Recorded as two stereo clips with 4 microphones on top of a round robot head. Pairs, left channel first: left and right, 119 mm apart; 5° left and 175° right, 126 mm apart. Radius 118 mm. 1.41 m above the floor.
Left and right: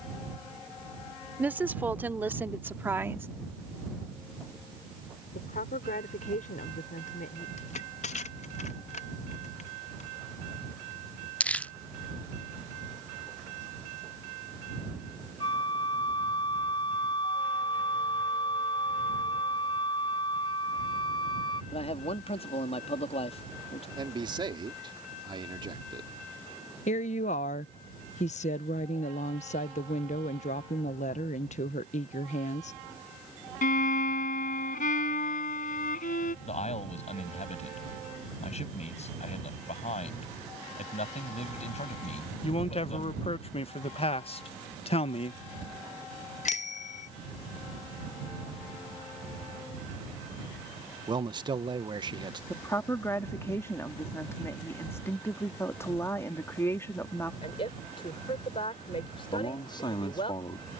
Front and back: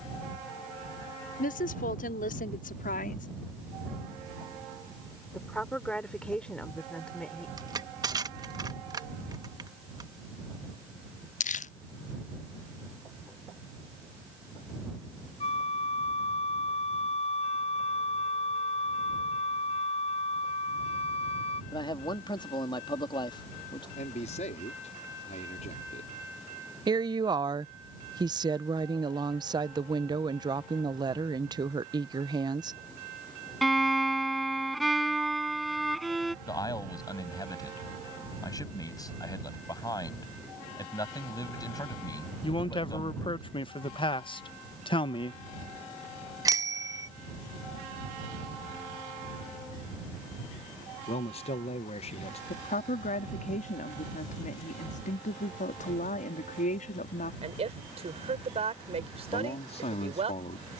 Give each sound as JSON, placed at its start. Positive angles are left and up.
{"t": 1.4, "sound": "a woman speaking", "azimuth_deg": -15}
{"t": 5.3, "sound": "a woman speaking", "azimuth_deg": 85}
{"t": 7.6, "sound": "crushing", "azimuth_deg": 125}
{"t": 11.4, "sound": "crumpling", "azimuth_deg": 10}
{"t": 15.4, "sound": "a flute", "azimuth_deg": 40}
{"t": 21.7, "sound": "a man speaking", "azimuth_deg": 55}
{"t": 24.0, "sound": "a man speaking", "azimuth_deg": -40}
{"t": 26.9, "sound": "a woman speaking", "azimuth_deg": 130}
{"t": 33.6, "sound": "a violin", "azimuth_deg": 95}
{"t": 36.5, "sound": "a man speaking", "azimuth_deg": 65}
{"t": 42.4, "sound": "a man speaking", "azimuth_deg": 55}
{"t": 46.5, "sound": "a bicycle bell", "azimuth_deg": 125}
{"t": 51.1, "sound": "a man speaking", "azimuth_deg": -40}
{"t": 52.5, "sound": "a woman speaking", "azimuth_deg": 20}
{"t": 57.4, "sound": "a woman speaking", "azimuth_deg": 145}
{"t": 59.3, "sound": "a man speaking", "azimuth_deg": 40}